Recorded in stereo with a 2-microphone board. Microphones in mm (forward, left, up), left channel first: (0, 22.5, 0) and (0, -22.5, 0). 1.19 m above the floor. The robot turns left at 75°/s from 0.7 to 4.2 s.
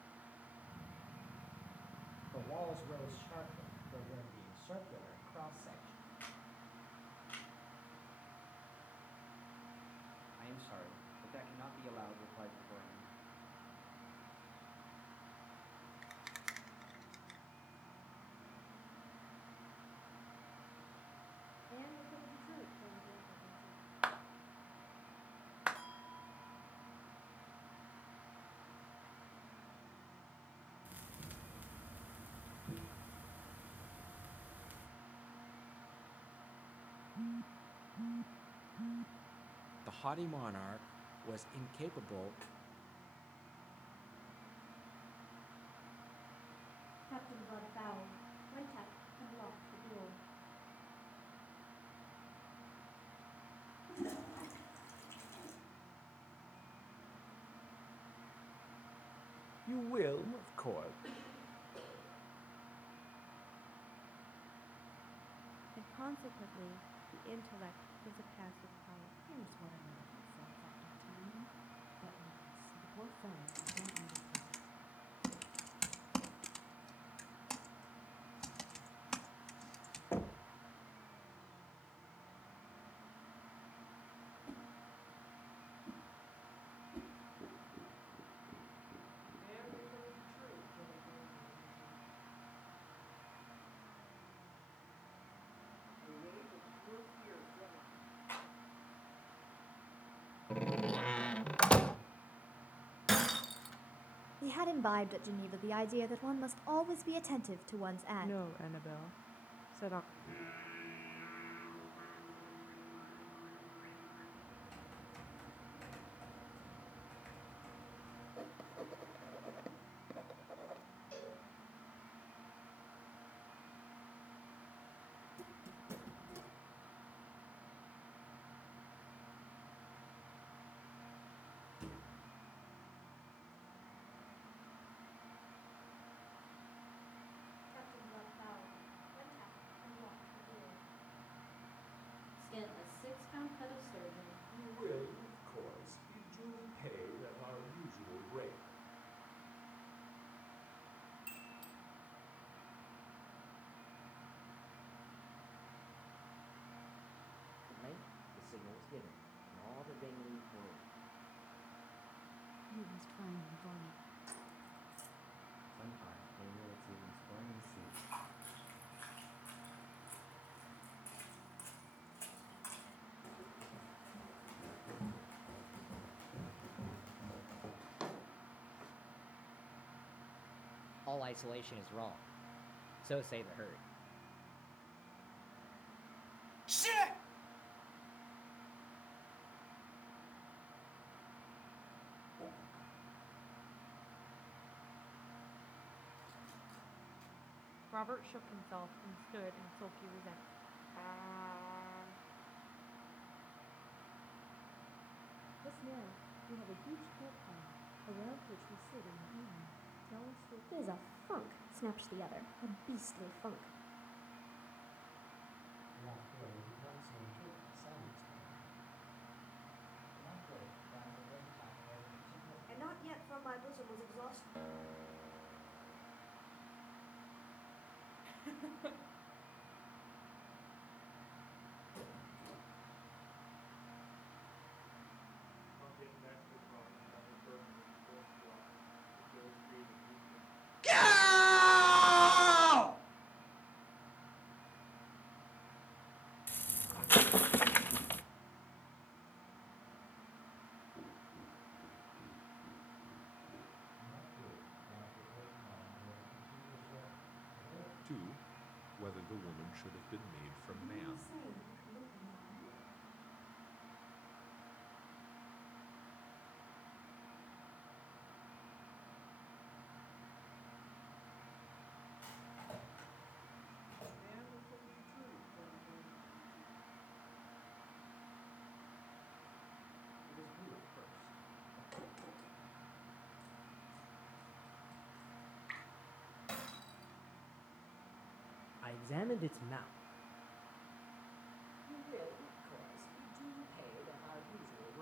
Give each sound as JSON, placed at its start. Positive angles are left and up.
{"t": 2.3, "sound": "a man speaking", "azimuth_deg": 105, "distance_m": 2.0}
{"t": 6.2, "sound": "a camera shutter", "side_deg": 40, "distance_m": 7.5}
{"t": 10.4, "sound": "a man speaking", "side_deg": -40, "distance_m": 2.5}
{"t": 16.0, "sound": "a rattle", "side_deg": -10, "distance_m": 0.9}
{"t": 21.7, "sound": "a woman speaking", "side_deg": 85, "distance_m": 1.4}
{"t": 24.0, "sound": "a clap", "side_deg": -25, "distance_m": 1.3}
{"t": 25.8, "sound": "a clink", "side_deg": 20, "distance_m": 7.0}
{"t": 30.9, "sound": "a thud", "side_deg": -40, "distance_m": 4.5}
{"t": 37.1, "sound": "a phone buzzing", "side_deg": -55, "distance_m": 0.7}
{"t": 39.9, "sound": "a man speaking", "side_deg": -5, "distance_m": 0.6}
{"t": 42.4, "sound": "a snare drum", "side_deg": 55, "distance_m": 1.2}
{"t": 47.1, "sound": "a woman speaking", "side_deg": 65, "distance_m": 2.5}
{"t": 53.9, "sound": "a toilet flushing", "side_deg": 80, "distance_m": 3.5}
{"t": 59.7, "sound": "a man speaking", "side_deg": 65, "distance_m": 0.6}
{"t": 61.0, "sound": "a cough", "side_deg": 15, "distance_m": 1.8}
{"t": 65.8, "sound": "a woman speaking", "side_deg": -35, "distance_m": 0.8}
{"t": 69.3, "sound": "a woman speaking", "side_deg": -45, "distance_m": 1.4}
{"t": 73.5, "sound": "typing on a keyboard", "side_deg": 10, "distance_m": 1.2}
{"t": 80.1, "sound": "knocking", "side_deg": 60, "distance_m": 1.0}
{"t": 84.5, "sound": "a whoosh", "side_deg": -40, "distance_m": 2.5}
{"t": 87.4, "sound": "tapping", "side_deg": -70, "distance_m": 2.0}
{"t": 89.4, "sound": "a woman speaking", "side_deg": -20, "distance_m": 5.5}
{"t": 96.0, "sound": "a woman speaking", "side_deg": -65, "distance_m": 3.5}
{"t": 98.3, "sound": "a clap", "side_deg": 55, "distance_m": 9.5}
{"t": 100.5, "sound": "a door slam", "side_deg": 25, "distance_m": 0.6}
{"t": 103.1, "sound": "breaking glass", "side_deg": 5, "distance_m": 2.0}
{"t": 104.4, "sound": "a woman speaking", "side_deg": -60, "distance_m": 0.6}
{"t": 108.2, "sound": "a woman speaking", "side_deg": 65, "distance_m": 0.5}
{"t": 110.1, "sound": "singing", "side_deg": 70, "distance_m": 6.5}
{"t": 114.3, "sound": "typing on a keyboard", "side_deg": 10, "distance_m": 8.5}
{"t": 118.4, "sound": "writing", "side_deg": -25, "distance_m": 1.1}
{"t": 121.1, "sound": "a cowbell", "side_deg": 30, "distance_m": 8.0}
{"t": 125.4, "sound": "a squeak", "side_deg": -75, "distance_m": 5.5}
{"t": 131.8, "sound": "a thud", "side_deg": -20, "distance_m": 4.0}
{"t": 137.7, "sound": "a woman speaking", "side_deg": 85, "distance_m": 5.5}
{"t": 142.4, "sound": "a woman speaking", "side_deg": 35, "distance_m": 3.0}
{"t": 144.5, "sound": "a man speaking", "side_deg": -85, "distance_m": 3.5}
{"t": 151.3, "sound": "a chime", "side_deg": 5, "distance_m": 4.5}
{"t": 157.7, "sound": "a man speaking", "side_deg": -5, "distance_m": 1.3}
{"t": 162.7, "sound": "a woman speaking", "side_deg": 20, "distance_m": 1.2}
{"t": 164.3, "sound": "keys jangling", "side_deg": -80, "distance_m": 1.8}
{"t": 165.7, "sound": "a man speaking", "side_deg": -65, "distance_m": 1.4}
{"t": 167.6, "sound": "footsteps", "side_deg": 45, "distance_m": 7.5}
{"t": 173.2, "sound": "running footsteps", "side_deg": 55, "distance_m": 6.5}
{"t": 177.8, "sound": "a drawer", "side_deg": -25, "distance_m": 1.3}
{"t": 181.1, "sound": "a man speaking", "side_deg": 25, "distance_m": 0.6}
{"t": 186.7, "sound": "a shout", "side_deg": -5, "distance_m": 1.7}
{"t": 192.4, "sound": "dripping", "side_deg": 20, "distance_m": 8.5}
{"t": 197.9, "sound": "a woman speaking", "side_deg": -30, "distance_m": 0.6}
{"t": 200.9, "sound": "a trumpet", "side_deg": 50, "distance_m": 0.8}
{"t": 205.6, "sound": "a woman speaking", "side_deg": -70, "distance_m": 1.1}
{"t": 210.7, "sound": "a woman speaking", "side_deg": -80, "distance_m": 1.1}
{"t": 216.0, "sound": "a man speaking", "side_deg": -90, "distance_m": 5.5}
{"t": 220.2, "sound": "a man speaking", "side_deg": 40, "distance_m": 7.0}
{"t": 222.7, "sound": "a woman speaking", "side_deg": 25, "distance_m": 3.0}
{"t": 224.6, "sound": "a guitar", "side_deg": -40, "distance_m": 1.2}
{"t": 228.2, "sound": "laughter", "side_deg": -35, "distance_m": 1.7}
{"t": 231.9, "sound": "a squeak", "side_deg": 50, "distance_m": 8.0}
{"t": 235.8, "sound": "a man speaking", "side_deg": 55, "distance_m": 7.5}
{"t": 240.8, "sound": "a scream", "side_deg": 10, "distance_m": 1.7}
{"t": 246.5, "sound": "an explosion", "side_deg": 50, "distance_m": 0.6}
{"t": 250.9, "sound": "tapping", "side_deg": -5, "distance_m": 6.5}
{"t": 254.0, "sound": "a man speaking", "side_deg": -20, "distance_m": 6.5}
{"t": 258.1, "sound": "a man speaking", "side_deg": -15, "distance_m": 0.8}
{"t": 260.7, "sound": "a woman speaking", "side_deg": 65, "distance_m": 7.5}
{"t": 272.2, "sound": "a rattle", "side_deg": 35, "distance_m": 7.5}
{"t": 274.2, "sound": "a woman speaking", "side_deg": -60, "distance_m": 2.5}
{"t": 280.3, "sound": "a man speaking", "side_deg": 80, "distance_m": 2.5}
{"t": 281.9, "sound": "a crack", "side_deg": 0, "distance_m": 8.0}
{"t": 286.5, "sound": "breaking glass", "side_deg": 20, "distance_m": 3.0}
{"t": 288.8, "sound": "a man speaking", "side_deg": 50, "distance_m": 0.9}
{"t": 291.9, "sound": "a man speaking", "side_deg": -85, "distance_m": 5.0}